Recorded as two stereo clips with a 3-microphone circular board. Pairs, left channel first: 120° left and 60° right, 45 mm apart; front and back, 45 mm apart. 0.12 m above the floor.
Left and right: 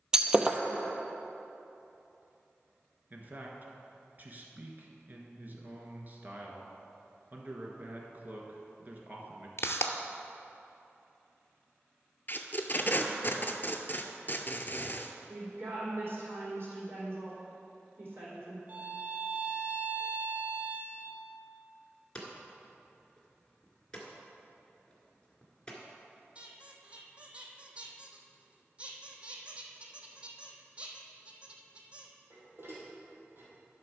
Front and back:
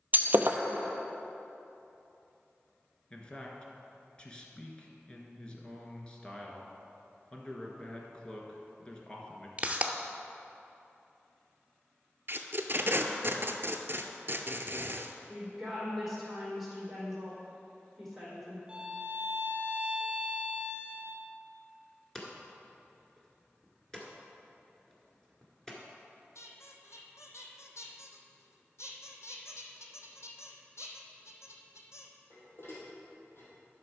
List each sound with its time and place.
0.1 s breaking glass: 135° right, 0.6 m
3.1 s a man speaking: 60° right, 1.4 m
9.6 s a pop: 120° left, 0.7 m
12.3 s tape being pulled: 155° left, 0.7 m
15.3 s a woman speaking: 85° right, 3.5 m
18.7 s a violin: 115° right, 1.0 m
22.1 s hammering: 65° left, 1.7 m
26.4 s a squeak: 5° left, 1.1 m
32.3 s dishes clattering: 25° right, 3 m